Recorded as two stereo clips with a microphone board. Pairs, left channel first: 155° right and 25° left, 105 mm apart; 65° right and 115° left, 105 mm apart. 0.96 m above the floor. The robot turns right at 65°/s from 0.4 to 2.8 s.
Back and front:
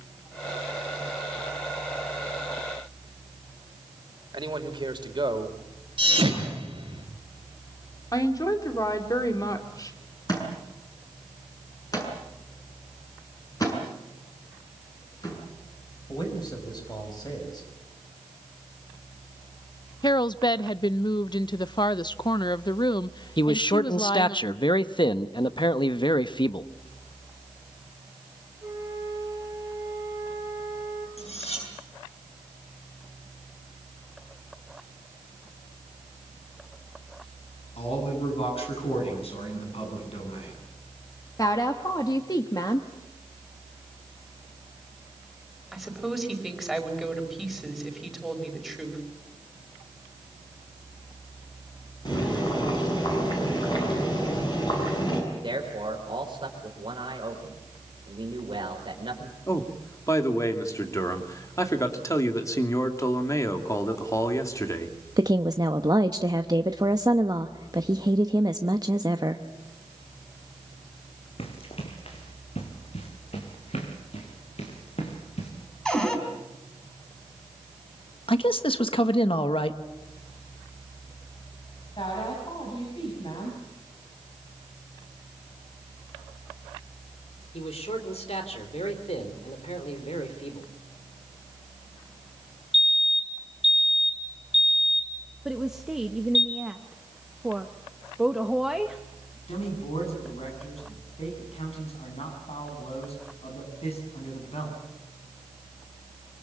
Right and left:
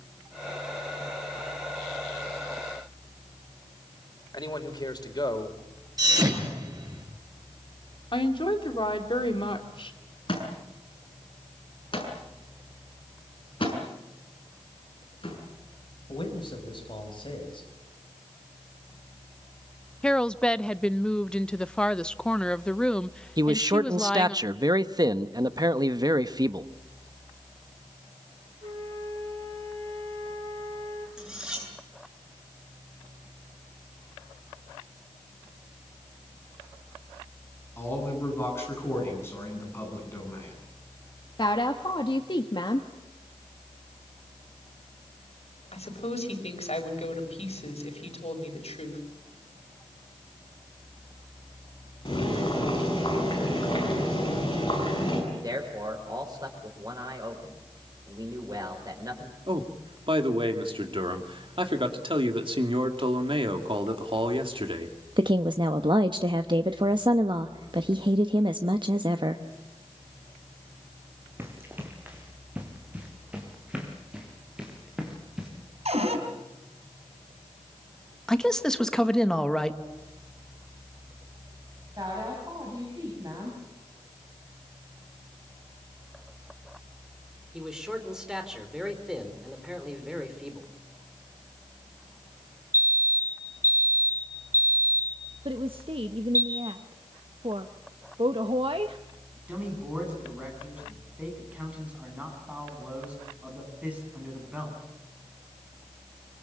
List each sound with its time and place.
4.3 s a man speaking: 20° right, 3 m
6.0 s a thud: 60° left, 5 m
8.1 s a woman speaking: 105° right, 3 m
10.3 s a thud: 105° right, 6.5 m
16.1 s a man speaking: 110° right, 5.5 m
20.0 s a woman speaking: 145° right, 0.5 m
23.4 s a man speaking: 160° left, 0.8 m
28.6 s a flute: 80° left, 3.5 m
31.2 s cutlery clinking: 165° right, 8.5 m
37.8 s a man speaking: 135° right, 10 m
41.4 s a woman speaking: 105° right, 1.5 m
45.7 s a woman speaking: 65° right, 5 m
52.0 s boiling: 110° right, 9 m
55.3 s a man speaking: 60° left, 4 m
59.5 s a man speaking: 145° left, 2.5 m
65.2 s a woman speaking: 75° left, 0.8 m
71.4 s running footsteps: straight behind, 4 m; by 75.5 s 160° right, 6.5 m
75.8 s a cupboard door: 120° left, 4 m
78.3 s a man speaking: 150° right, 1.4 m
82.0 s a woman speaking: 165° left, 7 m
87.5 s a man speaking: 165° right, 4 m
92.7 s a fire alarm: 175° left, 4.5 m
95.5 s a woman speaking: 105° left, 1.1 m
99.5 s a man speaking: 170° right, 8.5 m